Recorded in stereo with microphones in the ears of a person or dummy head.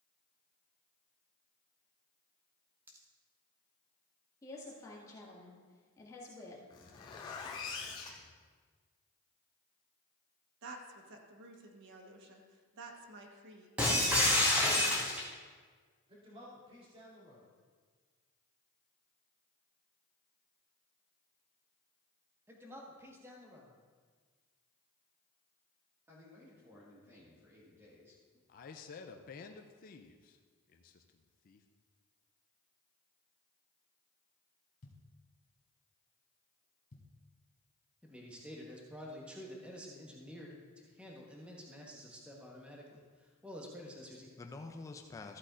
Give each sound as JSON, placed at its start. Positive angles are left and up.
{"t": 2.9, "sound": "a pop", "side_deg": -10, "distance_m": 1.2}
{"t": 4.4, "sound": "a woman speaking", "side_deg": 20, "distance_m": 2.0}
{"t": 6.7, "sound": "a zipper", "side_deg": 15, "distance_m": 0.8}
{"t": 10.6, "sound": "a woman speaking", "side_deg": -65, "distance_m": 1.4}
{"t": 13.8, "sound": "breaking glass", "side_deg": -10, "distance_m": 2.5}
{"t": 16.1, "sound": "a man speaking", "side_deg": -30, "distance_m": 3.0}
{"t": 22.5, "sound": "a man speaking", "side_deg": -15, "distance_m": 1.6}
{"t": 26.1, "sound": "a man speaking", "side_deg": -15, "distance_m": 2.0}
{"t": 28.5, "sound": "a man speaking", "side_deg": 45, "distance_m": 0.6}
{"t": 34.8, "sound": "a thud", "side_deg": 45, "distance_m": 1.5}
{"t": 38.0, "sound": "a man speaking", "side_deg": -5, "distance_m": 1.2}
{"t": 44.4, "sound": "a man speaking", "side_deg": 20, "distance_m": 0.5}